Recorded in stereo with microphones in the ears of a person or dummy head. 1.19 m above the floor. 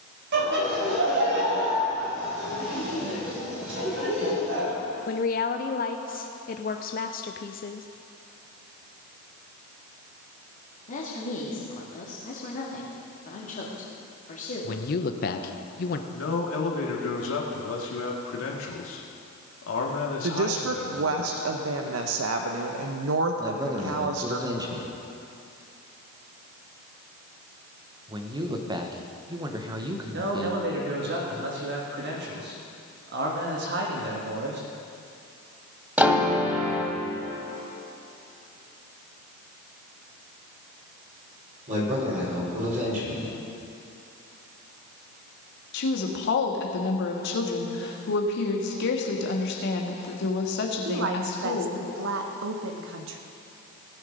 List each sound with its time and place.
0.3 s laughter: 60° right (ahead or behind), 4.5 m; by 4.7 s 70° right (ahead or behind), 6.5 m
5.1 s a woman speaking: 40° left (ahead or behind), 0.6 m
10.9 s a woman speaking: 35° left (ahead or behind), 2 m
14.6 s a man speaking: 55° left (ahead or behind), 0.9 m
16.1 s a man speaking: 75° left (ahead or behind), 2 m
20.2 s a woman speaking: 80° right, 0.8 m
23.4 s a man speaking: 10° right (ahead or behind), 1.0 m
28.1 s a man speaking: 30° right (ahead or behind), 0.9 m
30.1 s a man speaking: 65° right (ahead or behind), 2.5 m
36.0 s a piano: 5° right (ahead or behind), 1.3 m
41.7 s a man speaking: 35° right (ahead or behind), 5 m
45.7 s a woman speaking: 55° left (ahead or behind), 1.5 m
50.9 s a woman speaking: 80° right, 1.3 m